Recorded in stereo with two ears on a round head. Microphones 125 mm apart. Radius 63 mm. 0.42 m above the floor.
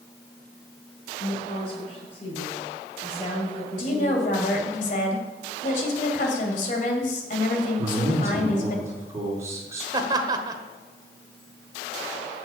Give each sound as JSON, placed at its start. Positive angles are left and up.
{"t": 1.2, "sound": "a woman speaking", "side_deg": 40, "distance_m": 5.5}
{"t": 3.8, "sound": "a woman speaking", "side_deg": 60, "distance_m": 2.5}
{"t": 7.8, "sound": "a man speaking", "side_deg": -20, "distance_m": 4.5}
{"t": 9.9, "sound": "laughter", "side_deg": -30, "distance_m": 1.3}